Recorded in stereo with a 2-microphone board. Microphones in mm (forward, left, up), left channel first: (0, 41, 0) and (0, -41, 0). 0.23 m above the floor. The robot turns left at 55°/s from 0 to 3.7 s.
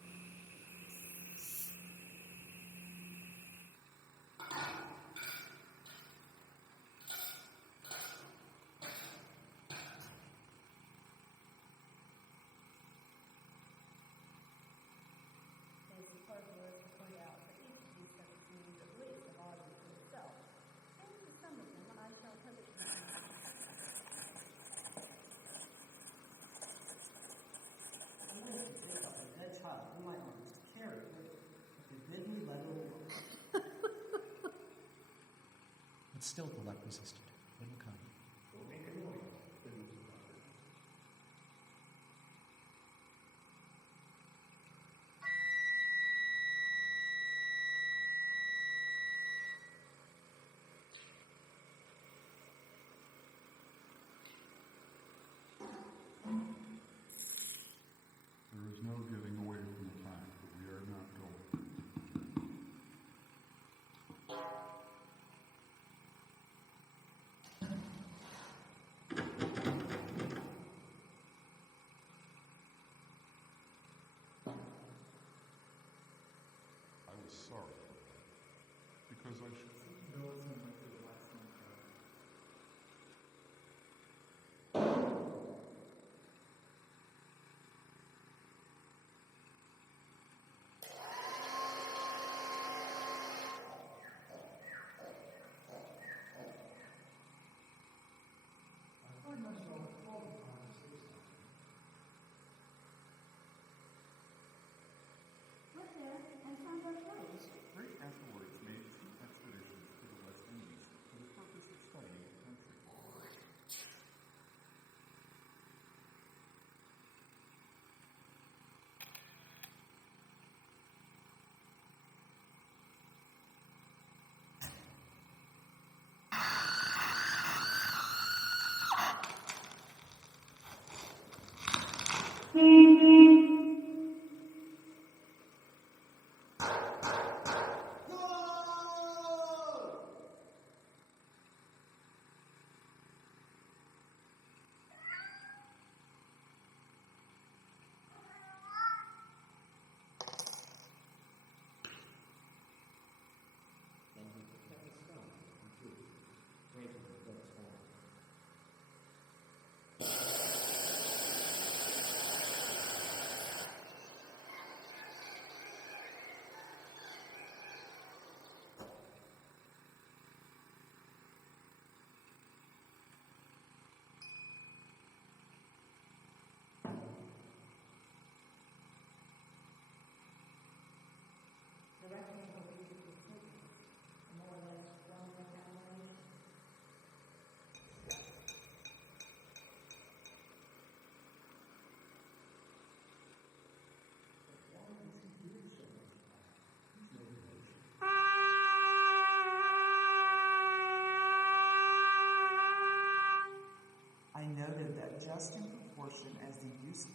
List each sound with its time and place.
0.9 s a hiss: 40° left, 1.8 m; by 1.8 s 15° right, 1.8 m
4.4 s dishes clattering: 70° right (ahead or behind), 4 m
10.0 s tearing paper: 50° right (ahead or behind), 3 m
15.9 s a woman speaking: 20° left (ahead or behind), 1.3 m
22.8 s writing: 30° left (ahead or behind), 0.8 m
28.3 s a man speaking: 35° right (ahead or behind), 2.0 m
33.1 s a giggle: 50° right (ahead or behind), 0.5 m
36.1 s a man speaking: 5° right (ahead or behind), 1.0 m
38.5 s a man speaking: 20° left (ahead or behind), 4 m
45.2 s a flute: 10° right (ahead or behind), 0.7 m
50.9 s a splash: 70° right (ahead or behind), 3 m
55.6 s a toilet flushing: 45° right (ahead or behind), 6.5 m
57.1 s a dropped coin: 25° right (ahead or behind), 1.3 m
58.5 s a man speaking: 20° left (ahead or behind), 1.0 m
61.5 s tapping: 5° right (ahead or behind), 0.8 m
64.3 s a snare drum: 80° right, 3 m
67.4 s a splash: 75° right (ahead or behind), 6 m
69.1 s a rattle: 10° left (ahead or behind), 1.4 m
74.5 s a thud: 60° right (ahead or behind), 2 m
77.1 s a man speaking: 10° right (ahead or behind), 1.1 m
79.8 s a man speaking: 35° left (ahead or behind), 3.5 m
84.7 s an explosion: 5° right (ahead or behind), 4.5 m
90.8 s a hair dryer: 50° right (ahead or behind), 4.5 m
93.6 s snoring: 50° right (ahead or behind), 6 m
99.0 s a man speaking: 70° right (ahead or behind), 6.5 m
105.7 s a woman speaking: 55° right (ahead or behind), 1.9 m
107.7 s a man speaking: 30° right (ahead or behind), 1.2 m
112.9 s throat clearing: 75° left (ahead or behind), 3.5 m
119.0 s a camera shutter: 15° left (ahead or behind), 0.7 m
124.6 s tearing paper: 35° right (ahead or behind), 1.9 m
126.3 s a scream: 10° right (ahead or behind), 1.2 m
129.2 s tearing paper: 10° right (ahead or behind), 1.6 m
132.5 s a car horn: 40° right (ahead or behind), 3.5 m
136.6 s a gunshot: 40° right (ahead or behind), 2.5 m
138.1 s a shout: 40° right (ahead or behind), 5 m
144.9 s a cat meowing: 55° left (ahead or behind), 0.6 m
150.2 s a dropped coin: 45° left (ahead or behind), 0.8 m
151.8 s tapping: 55° left (ahead or behind), 2.5 m
154.2 s a man speaking: centre (ahead or behind), 4 m
160.0 s boiling: 80° left, 2 m
163.8 s a bird: 55° right (ahead or behind), 4.5 m
168.8 s a whoosh: 45° left (ahead or behind), 1.8 m
174.2 s a clink: 50° right (ahead or behind), 3.5 m
176.8 s a thud: 25° left (ahead or behind), 3.5 m
182.0 s a woman speaking: 30° left (ahead or behind), 4 m
187.7 s a clink: 40° left (ahead or behind), 2 m
194.5 s a man speaking: 40° right (ahead or behind), 5 m
198.0 s a trumpet: 30° right (ahead or behind), 0.5 m
204.3 s a woman speaking: 35° right (ahead or behind), 1.5 m